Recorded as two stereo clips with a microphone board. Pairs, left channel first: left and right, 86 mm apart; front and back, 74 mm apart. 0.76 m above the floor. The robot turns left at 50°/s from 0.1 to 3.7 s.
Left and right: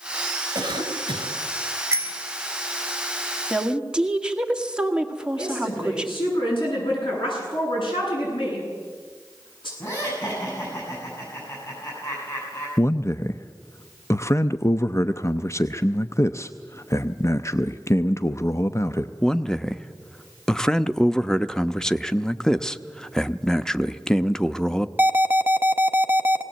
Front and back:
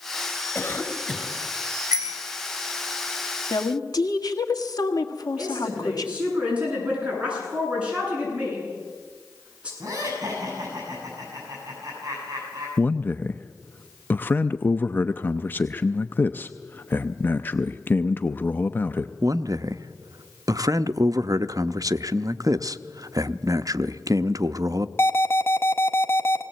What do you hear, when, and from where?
0.6 s a cough: 60° right, 3.5 m; by 1.4 s 100° right, 3.5 m
1.9 s a bicycle bell: 145° right, 4.5 m; by 2.1 s 155° right, 4.5 m
3.5 s a woman speaking: 5° right, 1.9 m; by 6.2 s 15° right, 1.9 m
5.4 s a woman speaking: 105° left, 9.5 m
9.8 s laughter: 135° left, 7.5 m
12.8 s a man speaking: 50° left, 0.5 m
19.2 s a man speaking: 170° left, 0.6 m
25.0 s an alarm: 35° right, 1.2 m